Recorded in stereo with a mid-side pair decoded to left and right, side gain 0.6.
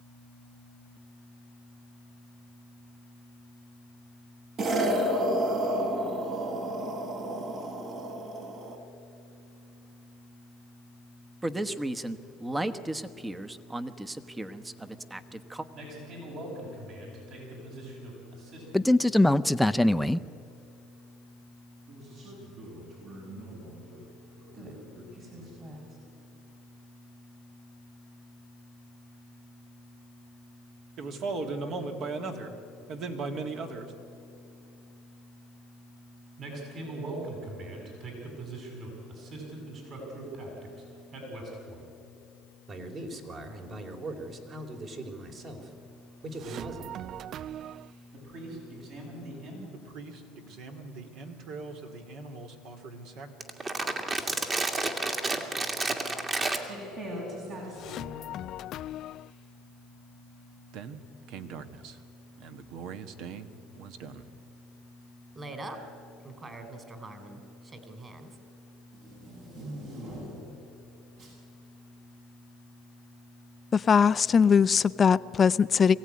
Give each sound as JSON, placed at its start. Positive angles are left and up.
{"t": 4.6, "sound": "an explosion", "azimuth_deg": -50, "distance_m": 3.0}
{"t": 11.4, "sound": "a man speaking", "azimuth_deg": -20, "distance_m": 1.2}
{"t": 15.7, "sound": "a man speaking", "azimuth_deg": -60, "distance_m": 9.0}
{"t": 18.7, "sound": "a man speaking", "azimuth_deg": 0, "distance_m": 0.7}
{"t": 21.9, "sound": "a man speaking", "azimuth_deg": -65, "distance_m": 9.5}
{"t": 24.5, "sound": "a woman speaking", "azimuth_deg": -45, "distance_m": 6.5}
{"t": 31.0, "sound": "a man speaking", "azimuth_deg": -60, "distance_m": 3.0}
{"t": 36.4, "sound": "a man speaking", "azimuth_deg": -50, "distance_m": 7.0}
{"t": 42.7, "sound": "a man speaking", "azimuth_deg": -45, "distance_m": 3.5}
{"t": 48.1, "sound": "a man speaking", "azimuth_deg": -65, "distance_m": 10.0}
{"t": 49.7, "sound": "a man speaking", "azimuth_deg": -65, "distance_m": 3.0}
{"t": 53.4, "sound": "crumpling", "azimuth_deg": -35, "distance_m": 2.5}
{"t": 56.7, "sound": "a woman speaking", "azimuth_deg": -60, "distance_m": 7.5}
{"t": 60.7, "sound": "a man speaking", "azimuth_deg": -70, "distance_m": 1.5}
{"t": 65.3, "sound": "a woman speaking", "azimuth_deg": -30, "distance_m": 3.5}
{"t": 68.9, "sound": "tape being pulled", "azimuth_deg": -65, "distance_m": 9.5}
{"t": 73.7, "sound": "a woman speaking", "azimuth_deg": 25, "distance_m": 0.5}